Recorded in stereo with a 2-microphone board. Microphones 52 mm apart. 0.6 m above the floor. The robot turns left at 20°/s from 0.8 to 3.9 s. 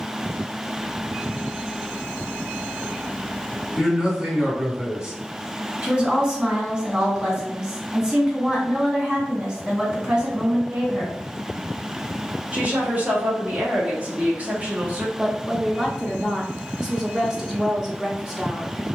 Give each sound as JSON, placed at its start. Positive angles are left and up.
{"t": 3.8, "sound": "a man speaking", "side_deg": -10, "distance_m": 1.9}
{"t": 5.8, "sound": "a woman speaking", "side_deg": -20, "distance_m": 2.0}
{"t": 12.5, "sound": "a woman speaking", "side_deg": -30, "distance_m": 1.1}
{"t": 15.2, "sound": "a woman speaking", "side_deg": -10, "distance_m": 0.6}